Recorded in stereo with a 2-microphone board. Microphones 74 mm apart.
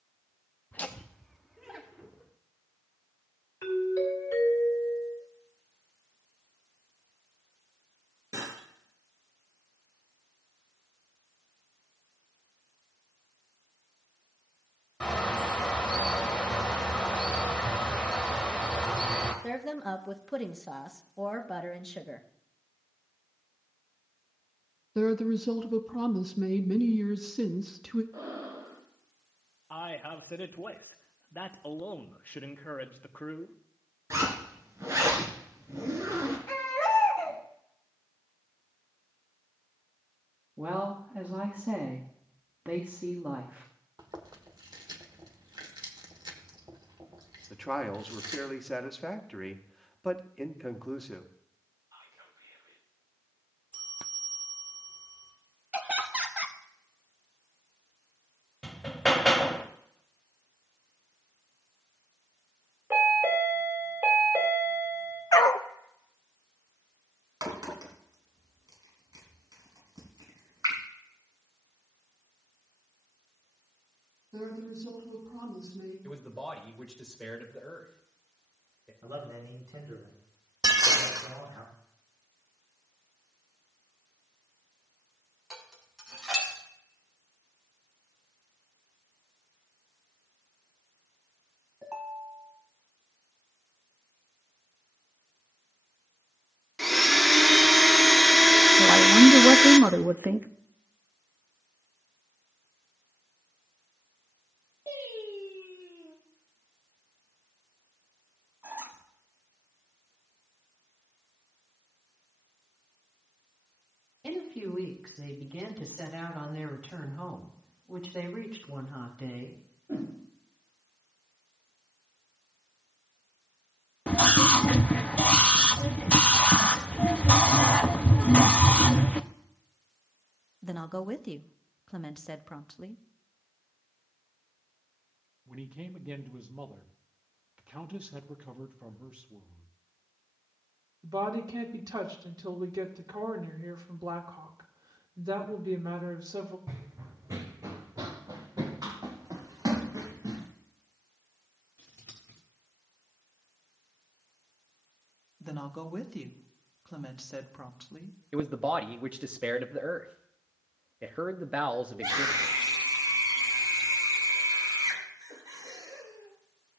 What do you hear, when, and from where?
0.7 s laughter: 25° left (ahead or behind), 0.6 m; by 2.3 s 15° right (ahead or behind), 1.3 m
3.6 s a doorbell: 45° left (ahead or behind), 3 m
8.3 s cutlery clinking: 50° right (ahead or behind), 7 m
15.0 s a bird: 10° left (ahead or behind), 1.9 m
19.4 s a woman speaking: 5° left (ahead or behind), 0.9 m
24.9 s a woman speaking: 5° right (ahead or behind), 0.6 m
28.1 s breathing: 60° right (ahead or behind), 2 m
29.7 s a man speaking: 25° left (ahead or behind), 0.8 m
34.1 s a zipper: 45° right (ahead or behind), 4 m
36.5 s a baby crying: 35° left (ahead or behind), 3.5 m
40.6 s a woman speaking: 25° right (ahead or behind), 1.3 m
44.0 s chewing: 80° right, 1.4 m
47.5 s a man speaking: centre (ahead or behind), 1.1 m
51.9 s whispering: 55° right (ahead or behind), 3 m
53.7 s a bell: 20° left (ahead or behind), 6 m
55.7 s laughter: 20° right (ahead or behind), 0.8 m
58.6 s hammering: 10° left (ahead or behind), 1.1 m
62.9 s a chime: 25° right (ahead or behind), 2 m
65.3 s a dog barking: 75° left (ahead or behind), 0.9 m
67.4 s a crack: 65° right (ahead or behind), 3 m
74.3 s a woman speaking: 65° right (ahead or behind), 4.5 m
76.0 s a man speaking: 5° left (ahead or behind), 3 m
79.0 s a man speaking: 50° right (ahead or behind), 5.5 m
80.6 s dishes clattering: 80° right, 2 m
85.5 s dishes clattering: 10° right (ahead or behind), 4 m
91.8 s a ringtone: 5° right (ahead or behind), 2.5 m
96.8 s a blender: 5° left (ahead or behind), 0.7 m
98.8 s a woman speaking: 30° right (ahead or behind), 0.6 m
104.9 s singing: 30° right (ahead or behind), 5.5 m
108.6 s a squeak: 25° right (ahead or behind), 0.9 m
114.2 s a woman speaking: 10° right (ahead or behind), 4.5 m
119.9 s a whoosh: 35° right (ahead or behind), 5.5 m
124.1 s a scream: 15° left (ahead or behind), 0.5 m
130.6 s a woman speaking: 5° left (ahead or behind), 0.5 m
135.5 s a man speaking: 15° right (ahead or behind), 0.9 m
141.0 s a woman speaking: 65° right (ahead or behind), 1.4 m
146.7 s running footsteps: 45° right (ahead or behind), 1.4 m; by 150.4 s 55° right (ahead or behind), 4.5 m
151.8 s scissors: 25° left (ahead or behind), 3.5 m
155.4 s a woman speaking: 10° left (ahead or behind), 1.0 m
158.3 s a man speaking: 15° right (ahead or behind), 0.7 m
161.9 s a scream: 60° right (ahead or behind), 4.5 m